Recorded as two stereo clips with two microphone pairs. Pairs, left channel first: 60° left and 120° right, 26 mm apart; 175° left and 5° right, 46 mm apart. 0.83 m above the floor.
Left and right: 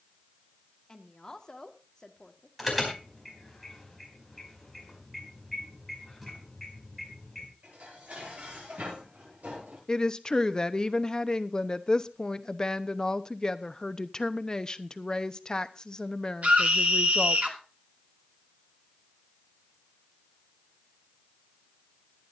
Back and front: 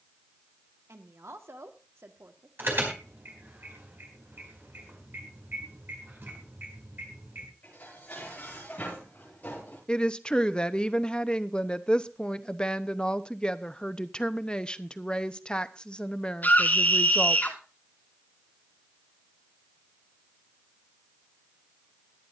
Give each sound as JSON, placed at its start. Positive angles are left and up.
{"t": 0.9, "sound": "a woman speaking", "azimuth_deg": -5, "distance_m": 1.5}
{"t": 2.6, "sound": "an alarm", "azimuth_deg": -30, "distance_m": 4.5}
{"t": 7.6, "sound": "dishes clattering", "azimuth_deg": -130, "distance_m": 9.5}
{"t": 9.9, "sound": "a woman speaking", "azimuth_deg": 115, "distance_m": 0.7}
{"t": 16.4, "sound": "a scream", "azimuth_deg": -135, "distance_m": 2.5}